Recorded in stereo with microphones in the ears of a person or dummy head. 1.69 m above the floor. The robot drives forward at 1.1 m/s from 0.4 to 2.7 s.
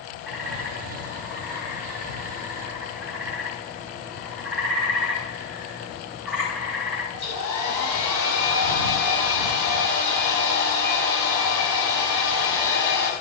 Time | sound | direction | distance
0.3 | a bird | 5° right (ahead or behind) | 5.5 m
7.1 | a hair dryer | 30° right (ahead or behind) | 5.5 m